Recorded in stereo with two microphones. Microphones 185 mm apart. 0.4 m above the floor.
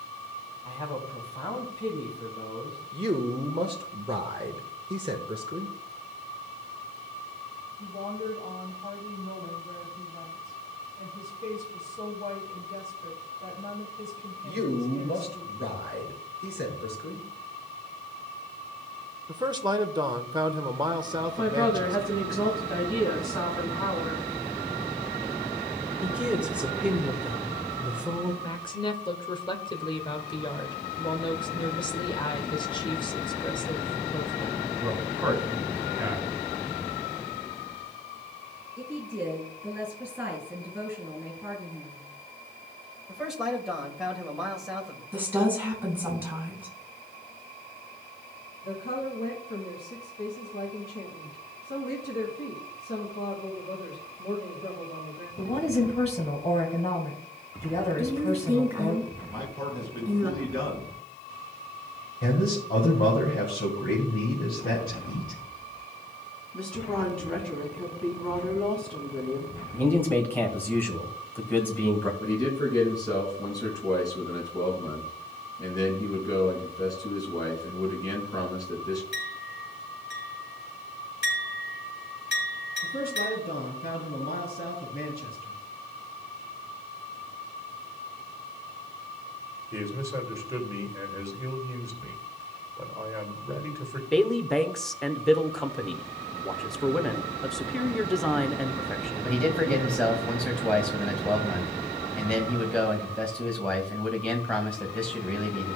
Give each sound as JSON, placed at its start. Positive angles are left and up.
{"t": 0.7, "sound": "a man speaking", "side_deg": 30, "distance_m": 3.0}
{"t": 2.9, "sound": "a man speaking", "side_deg": -25, "distance_m": 1.0}
{"t": 7.8, "sound": "a woman speaking", "side_deg": 40, "distance_m": 7.0}
{"t": 14.4, "sound": "a man speaking", "side_deg": 60, "distance_m": 5.0}
{"t": 19.3, "sound": "a man speaking", "side_deg": -25, "distance_m": 0.9}
{"t": 21.4, "sound": "a woman speaking", "side_deg": 20, "distance_m": 4.0}
{"t": 26.0, "sound": "a woman speaking", "side_deg": -5, "distance_m": 1.3}
{"t": 28.4, "sound": "a woman speaking", "side_deg": 25, "distance_m": 1.1}
{"t": 34.8, "sound": "a man speaking", "side_deg": -10, "distance_m": 4.5}
{"t": 38.8, "sound": "a woman speaking", "side_deg": -10, "distance_m": 6.0}
{"t": 43.1, "sound": "a man speaking", "side_deg": 0, "distance_m": 2.0}
{"t": 45.1, "sound": "a woman speaking", "side_deg": -10, "distance_m": 4.0}
{"t": 48.6, "sound": "a woman speaking", "side_deg": 60, "distance_m": 2.5}
{"t": 55.4, "sound": "a woman speaking", "side_deg": 35, "distance_m": 3.5}
{"t": 58.0, "sound": "a woman speaking", "side_deg": -10, "distance_m": 4.5}
{"t": 59.3, "sound": "a man speaking", "side_deg": 25, "distance_m": 5.0}
{"t": 62.2, "sound": "a man speaking", "side_deg": 60, "distance_m": 2.5}
{"t": 66.5, "sound": "a woman speaking", "side_deg": 5, "distance_m": 3.5}
{"t": 69.7, "sound": "a man speaking", "side_deg": 10, "distance_m": 2.0}
{"t": 72.2, "sound": "a man speaking", "side_deg": 20, "distance_m": 4.5}
{"t": 79.1, "sound": "a clink", "side_deg": 70, "distance_m": 4.0}
{"t": 82.8, "sound": "a man speaking", "side_deg": 55, "distance_m": 5.5}
{"t": 89.7, "sound": "a man speaking", "side_deg": -15, "distance_m": 1.9}
{"t": 94.1, "sound": "a woman speaking", "side_deg": 0, "distance_m": 0.8}
{"t": 99.2, "sound": "a man speaking", "side_deg": 5, "distance_m": 1.9}